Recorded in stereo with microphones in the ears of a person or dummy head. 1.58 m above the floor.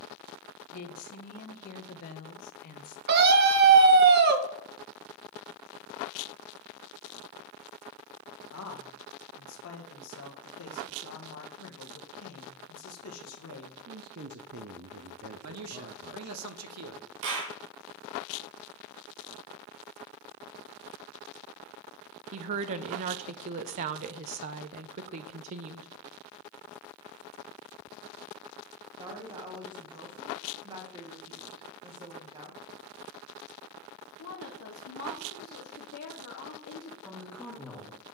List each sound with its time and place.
0.7 s a woman speaking: 50° left (ahead or behind), 1.0 m
3.1 s a scream: 55° right (ahead or behind), 1.6 m
8.5 s a man speaking: 80° left, 1.4 m
13.9 s a man speaking: 55° right (ahead or behind), 0.7 m
15.4 s a man speaking: 85° right, 1.1 m
17.2 s a clap: 75° right (ahead or behind), 2.5 m
22.3 s a woman speaking: 45° right (ahead or behind), 0.6 m
29.0 s a woman speaking: 30° right (ahead or behind), 1.7 m
34.2 s a woman speaking: 55° left (ahead or behind), 1.3 m
37.0 s a woman speaking: 5° left (ahead or behind), 2.5 m